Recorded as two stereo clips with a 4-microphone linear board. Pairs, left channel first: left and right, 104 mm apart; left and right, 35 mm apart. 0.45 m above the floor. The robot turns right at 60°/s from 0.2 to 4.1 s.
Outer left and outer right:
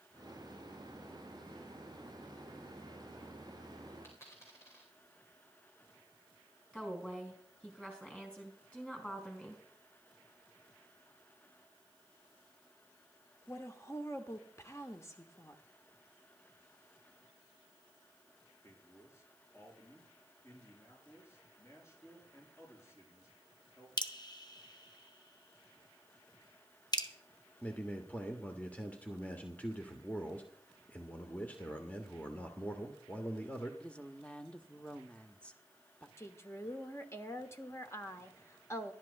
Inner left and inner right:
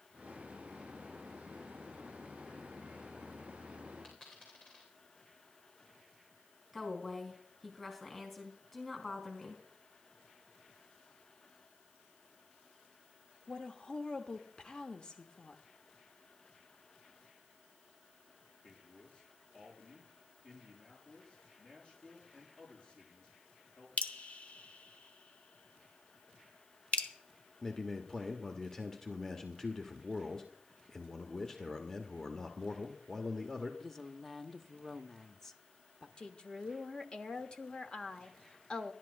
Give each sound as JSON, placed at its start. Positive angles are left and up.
{"t": 4.0, "sound": "a dropped coin", "side_deg": 25, "distance_m": 6.0}
{"t": 6.7, "sound": "a woman speaking", "side_deg": 10, "distance_m": 4.0}
{"t": 13.5, "sound": "a woman speaking", "side_deg": 25, "distance_m": 1.0}
{"t": 18.6, "sound": "a man speaking", "side_deg": 30, "distance_m": 6.5}
{"t": 24.0, "sound": "dripping", "side_deg": 40, "distance_m": 1.1}
{"t": 27.6, "sound": "a man speaking", "side_deg": 15, "distance_m": 1.2}
{"t": 33.8, "sound": "a woman speaking", "side_deg": 10, "distance_m": 0.7}
{"t": 36.2, "sound": "a woman speaking", "side_deg": 25, "distance_m": 1.2}